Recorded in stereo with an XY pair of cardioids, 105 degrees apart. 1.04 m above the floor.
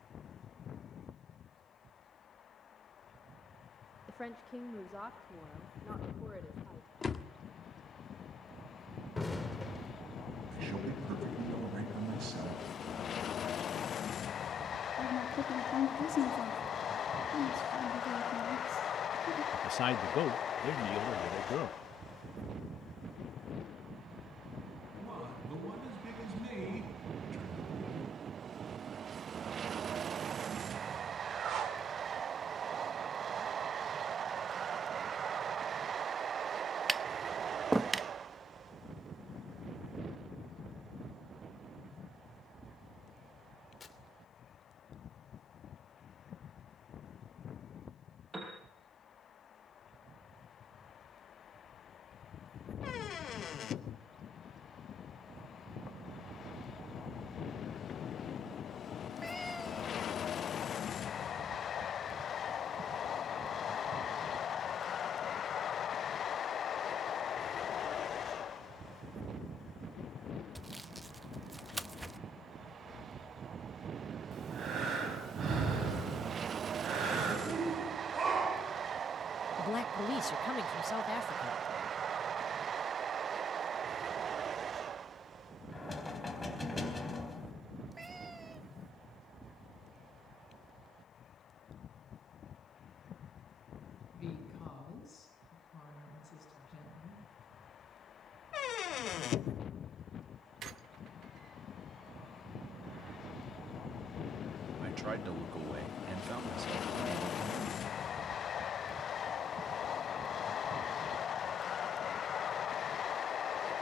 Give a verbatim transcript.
The French king moves off tomorrow, not before it is high time. I shall be perfectly all right by myself. I'm not taking a fine business off. I must find a girl with my legs. Beside the goat, they kneel a little girl. What? The one as big as me? Black police are coming from South Africa. Because, Connor insisted gently. I tried to look away and found myself unable to move.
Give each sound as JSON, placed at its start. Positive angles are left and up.
{"t": 4.1, "sound": "a woman speaking", "azimuth_deg": 10, "distance_m": 1.1}
{"t": 7.0, "sound": "a door slam", "azimuth_deg": 30, "distance_m": 1.4}
{"t": 9.2, "sound": "an explosion", "azimuth_deg": 15, "distance_m": 1.9}
{"t": 10.5, "sound": "a man speaking", "azimuth_deg": -65, "distance_m": 6.5}
{"t": 15.0, "sound": "a woman speaking", "azimuth_deg": 55, "distance_m": 3.0}
{"t": 19.5, "sound": "a man speaking", "azimuth_deg": 65, "distance_m": 0.7}
{"t": 25.0, "sound": "a man speaking", "azimuth_deg": -20, "distance_m": 8.5}
{"t": 31.2, "sound": "a whoosh", "azimuth_deg": -65, "distance_m": 3.5}
{"t": 36.9, "sound": "tapping", "azimuth_deg": -20, "distance_m": 0.7}
{"t": 43.8, "sound": "tearing paper", "azimuth_deg": 30, "distance_m": 2.5}
{"t": 48.3, "sound": "a piano", "azimuth_deg": -15, "distance_m": 7.0}
{"t": 52.8, "sound": "a squeak", "azimuth_deg": 55, "distance_m": 0.8}
{"t": 59.2, "sound": "a cat meowing", "azimuth_deg": 5, "distance_m": 1.3}
{"t": 70.5, "sound": "sawing", "azimuth_deg": -10, "distance_m": 0.9}
{"t": 74.3, "sound": "breathing", "azimuth_deg": -45, "distance_m": 7.0}
{"t": 77.5, "sound": "a shout", "azimuth_deg": -35, "distance_m": 3.5}
{"t": 79.6, "sound": "a man speaking", "azimuth_deg": 35, "distance_m": 1.0}
{"t": 85.7, "sound": "knocking", "azimuth_deg": 15, "distance_m": 4.0}
{"t": 87.9, "sound": "a cat meowing", "azimuth_deg": -25, "distance_m": 1.3}
{"t": 94.1, "sound": "a woman speaking", "azimuth_deg": 30, "distance_m": 9.5}
{"t": 98.5, "sound": "a squeak", "azimuth_deg": 65, "distance_m": 0.5}
{"t": 100.6, "sound": "a squeak", "azimuth_deg": -65, "distance_m": 0.7}
{"t": 104.8, "sound": "a man speaking", "azimuth_deg": -40, "distance_m": 2.0}